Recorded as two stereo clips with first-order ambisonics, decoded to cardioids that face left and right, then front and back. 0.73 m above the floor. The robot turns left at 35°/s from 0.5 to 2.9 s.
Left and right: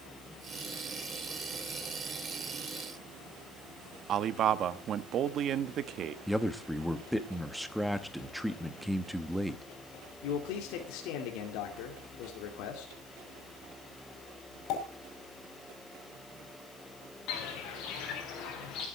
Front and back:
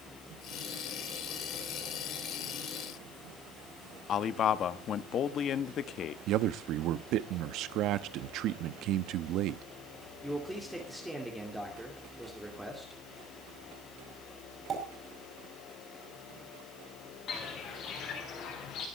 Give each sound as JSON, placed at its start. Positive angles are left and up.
{"t": 4.1, "sound": "a man speaking", "azimuth_deg": -45, "distance_m": 0.8}
{"t": 6.3, "sound": "a man speaking", "azimuth_deg": 180, "distance_m": 0.8}
{"t": 10.2, "sound": "a man speaking", "azimuth_deg": 90, "distance_m": 2.5}
{"t": 14.7, "sound": "a pop", "azimuth_deg": 120, "distance_m": 6.5}
{"t": 17.3, "sound": "footsteps", "azimuth_deg": 60, "distance_m": 3.5}